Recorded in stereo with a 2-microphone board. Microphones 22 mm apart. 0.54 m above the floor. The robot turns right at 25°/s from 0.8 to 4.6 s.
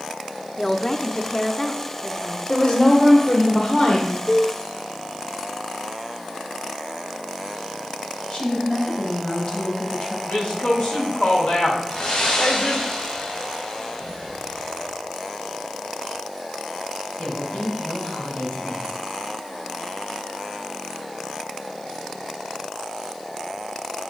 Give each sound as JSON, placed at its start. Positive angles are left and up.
{"t": 0.6, "sound": "a woman speaking", "side_deg": 25, "distance_m": 0.7}
{"t": 2.5, "sound": "a woman speaking", "azimuth_deg": 70, "distance_m": 1.7}
{"t": 4.3, "sound": "a cowbell", "side_deg": 80, "distance_m": 4.0}
{"t": 8.3, "sound": "a woman speaking", "side_deg": 65, "distance_m": 3.0}
{"t": 10.3, "sound": "a woman speaking", "side_deg": 70, "distance_m": 3.0}
{"t": 11.9, "sound": "breathing", "side_deg": 55, "distance_m": 2.0}
{"t": 17.2, "sound": "a woman speaking", "side_deg": 60, "distance_m": 3.5}